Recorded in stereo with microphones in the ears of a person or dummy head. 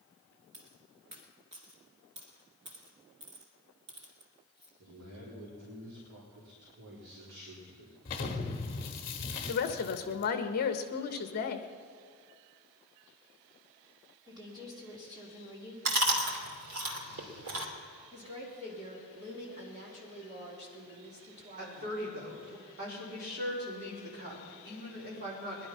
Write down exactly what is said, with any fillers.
The rest of us were mighty near as foolish as they. The dangers to its children were you. His great figure, looming unnaturally large through the misty twilight. At thirty, though, I shall be sure to leave the cup, even if I'm not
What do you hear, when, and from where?
0.5 s a dropped coin: 25° right (ahead or behind), 2.0 m
4.8 s a man speaking: 80° right, 3.5 m
8.1 s an explosion: 20° left (ahead or behind), 1.0 m
9.5 s a woman speaking: 50° left (ahead or behind), 1.2 m
14.3 s a woman speaking: 15° right (ahead or behind), 3 m
15.8 s chewing: 75° right (ahead or behind), 2.5 m
18.1 s a woman speaking: 30° right (ahead or behind), 3 m
21.6 s a woman speaking: 45° right (ahead or behind), 4.5 m